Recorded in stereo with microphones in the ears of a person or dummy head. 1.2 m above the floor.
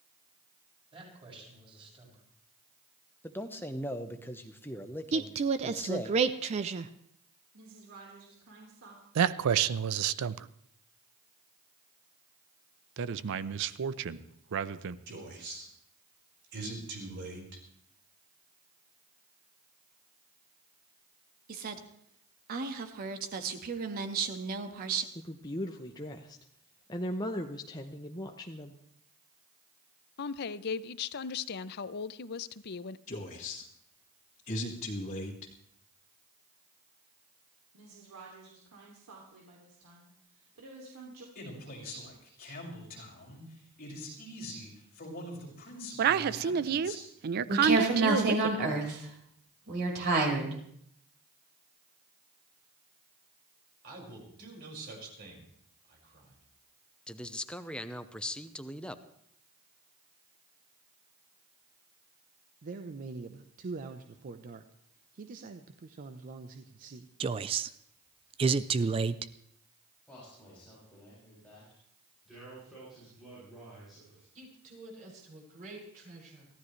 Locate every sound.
0.9 s a man speaking: 30° right (ahead or behind), 7 m
3.2 s a man speaking: 10° left (ahead or behind), 1.1 m
5.1 s a woman speaking: 35° right (ahead or behind), 0.6 m
7.5 s a woman speaking: 75° right (ahead or behind), 4 m
9.2 s a man speaking: 85° right, 0.6 m
13.0 s a man speaking: 65° right (ahead or behind), 0.9 m
15.1 s a man speaking: 55° right (ahead or behind), 5 m
21.5 s a woman speaking: 45° right (ahead or behind), 1.6 m
25.1 s a woman speaking: 20° left (ahead or behind), 0.8 m
30.2 s a woman speaking: 55° left (ahead or behind), 0.7 m
33.1 s a man speaking: 35° left (ahead or behind), 2.0 m
37.7 s a woman speaking: 90° right, 3 m
41.4 s a man speaking: 45° left (ahead or behind), 6 m
46.0 s a woman speaking: 50° right (ahead or behind), 0.7 m
47.5 s a woman speaking: 55° right (ahead or behind), 5 m
53.8 s a man speaking: 55° right (ahead or behind), 6 m
57.1 s a man speaking: 5° left (ahead or behind), 0.8 m
62.6 s a man speaking: 45° right (ahead or behind), 0.9 m
67.2 s a man speaking: 25° right (ahead or behind), 0.5 m
70.1 s a woman speaking: 5° left (ahead or behind), 6.5 m
72.2 s a man speaking: centre (ahead or behind), 10 m
74.3 s a woman speaking: 45° right (ahead or behind), 8 m